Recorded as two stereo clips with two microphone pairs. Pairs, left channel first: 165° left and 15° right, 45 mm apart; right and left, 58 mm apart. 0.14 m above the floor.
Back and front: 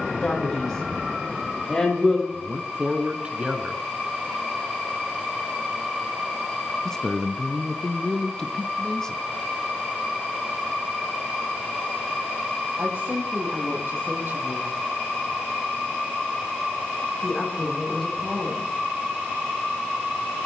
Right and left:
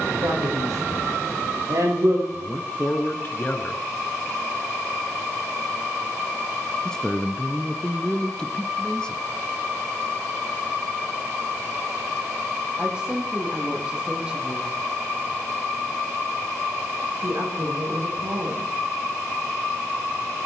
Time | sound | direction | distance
0.2 | a man speaking | 90° left | 6.5 m
2.3 | a man speaking | 60° right | 1.6 m
6.8 | a man speaking | 140° right | 1.1 m
12.8 | a woman speaking | 20° left | 4.5 m
17.2 | a woman speaking | 80° left | 9.5 m